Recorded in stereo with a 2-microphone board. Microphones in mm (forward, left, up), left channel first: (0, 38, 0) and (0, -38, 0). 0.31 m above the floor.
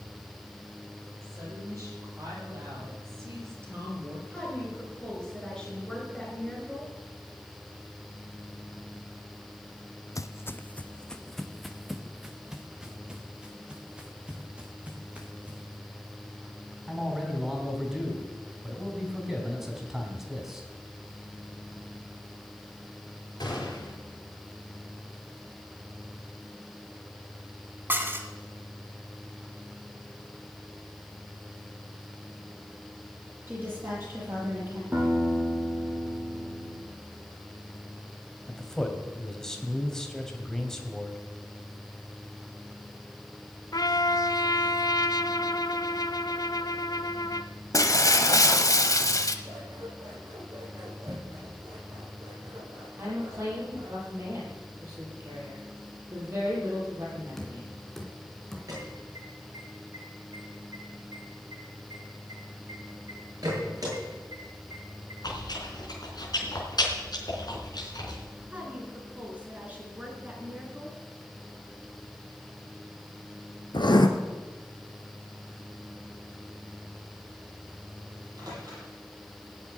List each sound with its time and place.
1.2 s a woman speaking: 40° right (ahead or behind), 8 m; by 4.2 s 35° right (ahead or behind), 5 m
4.3 s a woman speaking: 10° left (ahead or behind), 5 m
10.2 s footsteps: 45° left (ahead or behind), 0.7 m; by 15.6 s 15° right (ahead or behind), 4 m
16.9 s a man speaking: 5° right (ahead or behind), 3 m
23.4 s a gunshot: 65° left (ahead or behind), 5 m
27.9 s dishes clattering: 25° right (ahead or behind), 1.8 m
33.5 s a woman speaking: 30° right (ahead or behind), 8 m
34.9 s a guitar: 25° right (ahead or behind), 5.5 m
38.5 s a man speaking: 5° left (ahead or behind), 2 m
43.7 s a trumpet: 60° left (ahead or behind), 0.6 m
47.7 s breaking glass: 50° left (ahead or behind), 1.1 m
49.5 s scissors: 40° right (ahead or behind), 9.5 m
53.0 s a woman speaking: 35° right (ahead or behind), 8 m
57.4 s knocking: 5° left (ahead or behind), 2.5 m
58.7 s an alarm: 50° right (ahead or behind), 9 m
65.2 s chewing: 65° left (ahead or behind), 4 m
68.5 s a woman speaking: 20° right (ahead or behind), 3.5 m
73.7 s writing: 85° left, 1.5 m
78.1 s a microwave: 50° right (ahead or behind), 8 m